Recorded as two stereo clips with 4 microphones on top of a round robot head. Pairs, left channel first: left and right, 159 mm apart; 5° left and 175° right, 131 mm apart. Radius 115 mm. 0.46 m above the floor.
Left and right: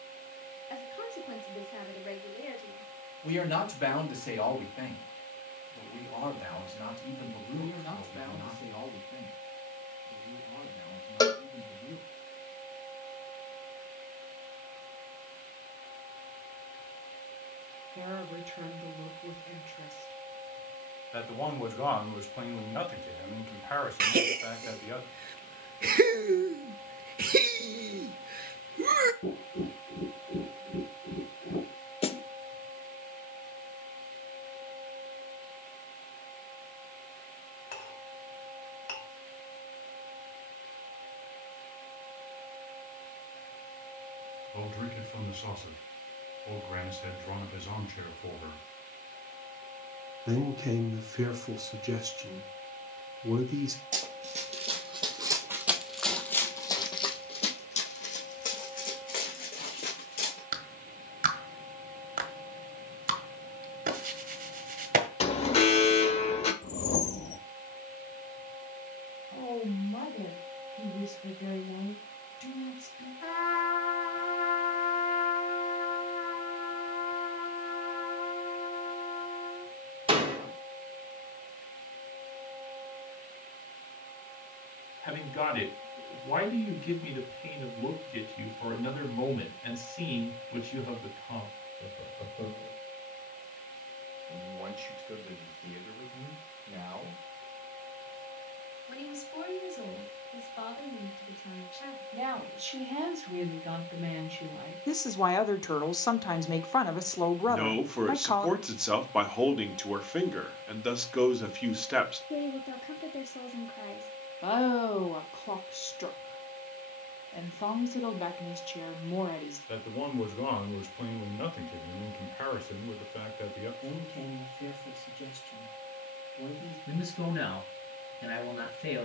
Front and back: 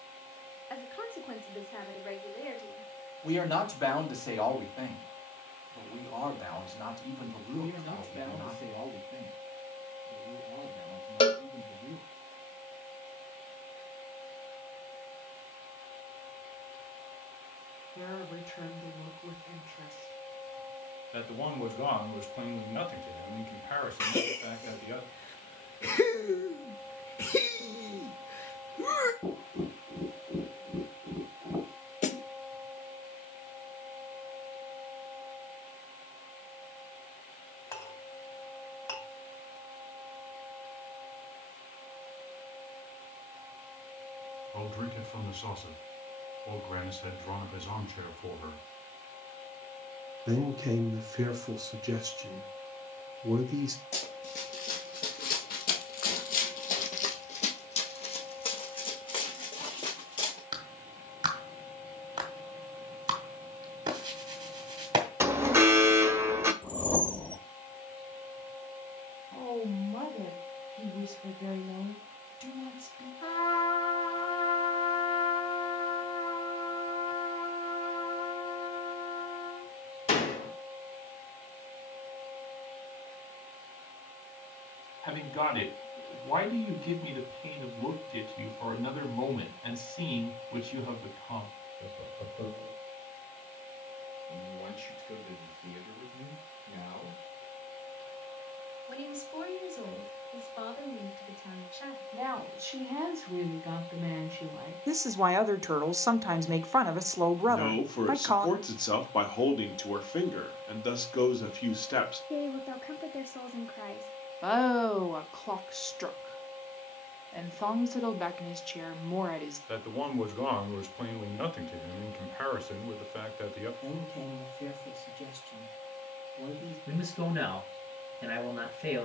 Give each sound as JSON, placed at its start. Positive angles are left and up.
{"t": 0.7, "sound": "a woman speaking", "azimuth_deg": 80, "distance_m": 1.7}
{"t": 3.2, "sound": "a man speaking", "azimuth_deg": 65, "distance_m": 3.5}
{"t": 7.6, "sound": "a man speaking", "azimuth_deg": 35, "distance_m": 3.0}
{"t": 11.2, "sound": "a cowbell", "azimuth_deg": 30, "distance_m": 1.4}
{"t": 17.9, "sound": "a woman speaking", "azimuth_deg": -60, "distance_m": 1.6}
{"t": 21.1, "sound": "a man speaking", "azimuth_deg": 15, "distance_m": 2.5}
{"t": 24.0, "sound": "a gasp", "azimuth_deg": -65, "distance_m": 0.7}
{"t": 29.2, "sound": "tapping", "azimuth_deg": 95, "distance_m": 2.5}
{"t": 32.0, "sound": "a snare drum", "azimuth_deg": 35, "distance_m": 0.6}
{"t": 37.7, "sound": "a clink", "azimuth_deg": 75, "distance_m": 3.0}
{"t": 44.5, "sound": "a man speaking", "azimuth_deg": 55, "distance_m": 4.0}
{"t": 50.3, "sound": "a man speaking", "azimuth_deg": -140, "distance_m": 1.4}
{"t": 53.9, "sound": "running footsteps", "azimuth_deg": -50, "distance_m": 1.7}
{"t": 60.5, "sound": "a clap", "azimuth_deg": -115, "distance_m": 1.1}
{"t": 65.2, "sound": "an alarm", "azimuth_deg": 120, "distance_m": 1.1}
{"t": 66.6, "sound": "a whoosh", "azimuth_deg": 85, "distance_m": 1.0}
{"t": 69.3, "sound": "a woman speaking", "azimuth_deg": 50, "distance_m": 3.0}
{"t": 73.2, "sound": "a trumpet", "azimuth_deg": 60, "distance_m": 4.0}
{"t": 80.1, "sound": "a door slam", "azimuth_deg": -35, "distance_m": 2.0}
{"t": 85.0, "sound": "a man speaking", "azimuth_deg": 60, "distance_m": 4.0}
{"t": 91.8, "sound": "laughter", "azimuth_deg": 45, "distance_m": 2.5}
{"t": 94.3, "sound": "a man speaking", "azimuth_deg": -25, "distance_m": 2.5}
{"t": 98.9, "sound": "a woman speaking", "azimuth_deg": 75, "distance_m": 3.5}
{"t": 102.1, "sound": "a woman speaking", "azimuth_deg": -110, "distance_m": 1.5}
{"t": 104.9, "sound": "a woman speaking", "azimuth_deg": 140, "distance_m": 0.8}
{"t": 107.5, "sound": "a man speaking", "azimuth_deg": -5, "distance_m": 1.3}
{"t": 112.3, "sound": "a woman speaking", "azimuth_deg": 75, "distance_m": 1.6}
{"t": 114.4, "sound": "a woman speaking", "azimuth_deg": 90, "distance_m": 1.0}
{"t": 119.7, "sound": "a man speaking", "azimuth_deg": 100, "distance_m": 1.8}
{"t": 123.8, "sound": "a man speaking", "azimuth_deg": 55, "distance_m": 3.5}
{"t": 126.9, "sound": "a man speaking", "azimuth_deg": 105, "distance_m": 3.0}